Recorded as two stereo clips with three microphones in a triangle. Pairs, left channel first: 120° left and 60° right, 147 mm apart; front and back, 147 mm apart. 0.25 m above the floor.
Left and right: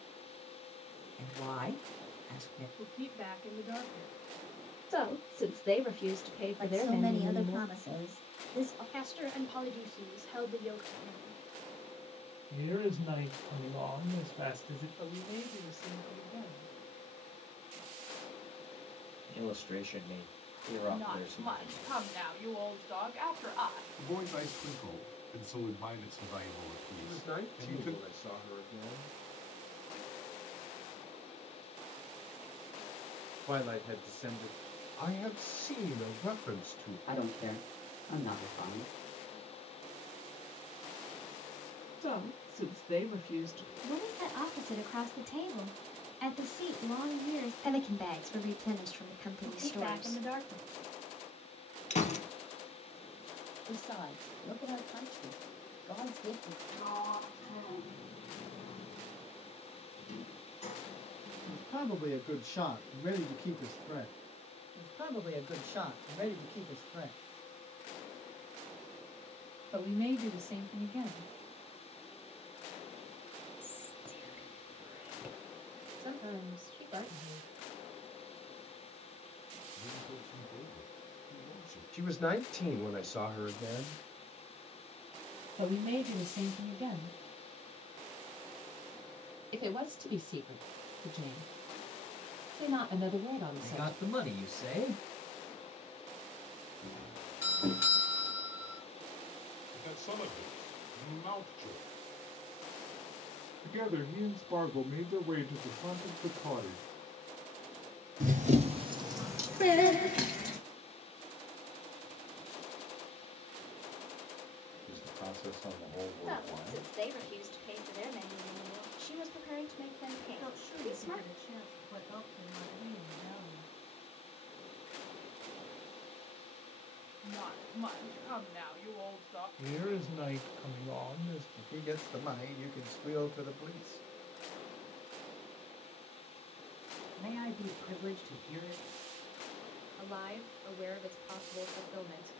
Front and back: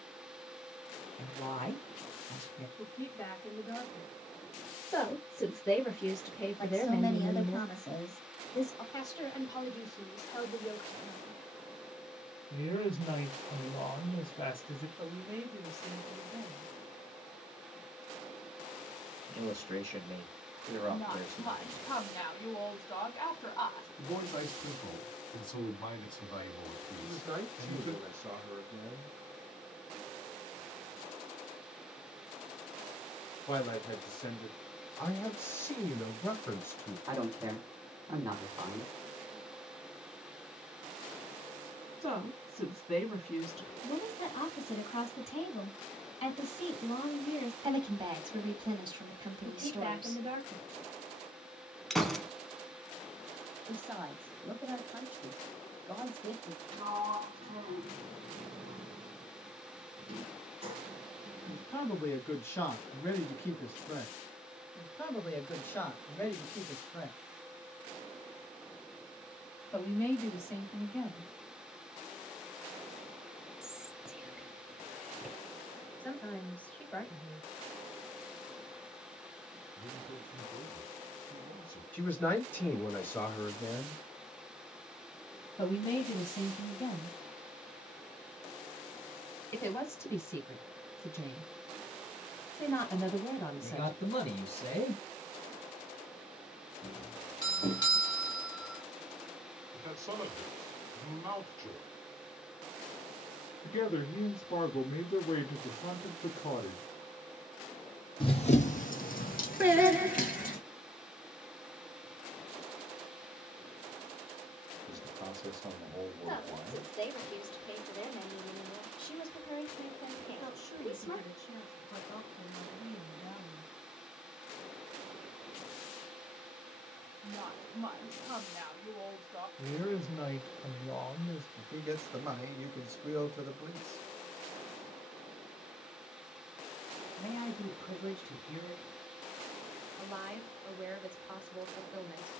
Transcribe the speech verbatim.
And why? Asked Nick. We'll keep back in the darkness. So, since they refused to pay for like their so many other anymore, promises, this Castor and Polydeuces held the yoke together. Here is night coming on as fast as it. But we may do the same thing again. Illustration may clear up. Not much. Come now, you old dog. After us. The boy's eyes twinkled, and so did Violet's survival at peace. It was night too when I saw her again. Twilight had descended. I have seen a reference to it. I don't care. I'm not refined. So, since they refused to... What is that opposite across the table? At the seat, long years, pemmican bags were replenished from the company stores. Back in the darkness. Besides, look at our country. God's gift is not true. He's probably a good shot, ready to keep his fresh. He's probably a good shot, ready to keep us fresh. But we may do the same thing again. Sometimes she frightens me. She was nineteen when I saw her again. But we may do the same thing again. If it was to be secret, said Jane. Say not another word on the subject. You got the money, you say? That son of his, Mountjoy. Together, he and Spargo made their way to the front of the cottage. Is the process on the whole world so, since they refused to pay for their menu anymore, she was preparing to make them pay. Felt sure you had a chance to put up for my real value. Not much. Come now, you old dog. Here is night coming on. As if he gets the money, you can squeal to the police. May I be privileged to hear it? Alive, aware of its possible fulfillment,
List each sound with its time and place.
1.2 s a woman speaking: 35° left, 2.5 m
2.8 s a woman speaking: straight ahead, 0.9 m
4.9 s a woman speaking: 40° left, 1.0 m
6.6 s a woman speaking: 20° right, 1.2 m
8.9 s a woman speaking: 20° left, 1.0 m
12.5 s a woman speaking: 20° right, 1.2 m
15.0 s a woman speaking: 140° left, 1.5 m
19.3 s a man speaking: 125° left, 1.5 m
20.9 s a woman speaking: 15° left, 1.7 m
24.0 s a man speaking: 45° left, 2.5 m
27.0 s a man speaking: 150° left, 1.0 m
33.5 s a man speaking: 5° right, 1.0 m
35.0 s a man speaking: 55° left, 1.0 m
37.1 s a man speaking: 115° left, 1.7 m
42.0 s a woman speaking: 95° left, 2.0 m
43.8 s a woman speaking: 25° left, 2 m
47.6 s a woman speaking: 155° right, 1.2 m
49.4 s a woman speaking: 155° right, 1.4 m
51.9 s a gunshot: 90° left, 0.7 m
53.7 s a woman speaking: 115° left, 1.3 m
56.7 s a sliding door: 140° left, 1.5 m
61.5 s a man speaking: 65° left, 1.3 m
64.8 s a man speaking: 35° right, 0.9 m
69.7 s a woman speaking: 35° right, 1.0 m
73.6 s whispering: 105° right, 0.9 m
76.0 s a woman speaking: 70° right, 1.1 m
79.8 s a man speaking: 115° left, 2 m
81.9 s a man speaking: 40° left, 1.3 m
85.6 s a woman speaking: 50° right, 1.3 m
89.5 s a woman speaking: 55° right, 1.3 m
93.6 s a man speaking: 35° left, 2.5 m
96.8 s a doorbell: straight ahead, 2 m
99.7 s a man speaking: 115° left, 1.8 m
103.6 s a man speaking: straight ahead, 1.4 m
108.2 s running footsteps: 50° right, 0.5 m; by 110.6 s 25° left, 1.4 m
109.6 s singing: 105° left, 0.9 m
114.9 s a man speaking: straight behind, 1.1 m
116.3 s a woman speaking: 35° left, 2 m
120.3 s a woman speaking: 55° left, 2 m
127.2 s a woman speaking: 170° right, 0.9 m
129.6 s a woman speaking: 35° left, 0.9 m
131.6 s a man speaking: 165° left, 0.9 m
137.2 s a man speaking: 40° left, 2.5 m
140.0 s a woman speaking: 115° right, 1.1 m